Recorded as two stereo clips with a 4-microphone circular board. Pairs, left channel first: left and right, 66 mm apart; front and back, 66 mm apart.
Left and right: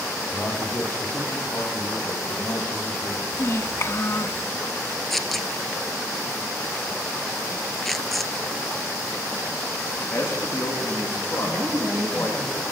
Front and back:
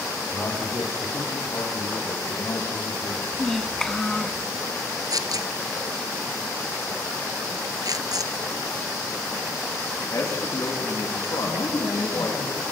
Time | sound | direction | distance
0.3 | a man speaking | 40° left | 6.5 m
3.3 | a child speaking | 80° left | 1.0 m
5.1 | tearing paper | 175° left | 1.3 m
10.1 | a man speaking | 35° left | 9.5 m
11.4 | a woman speaking | 40° right | 7 m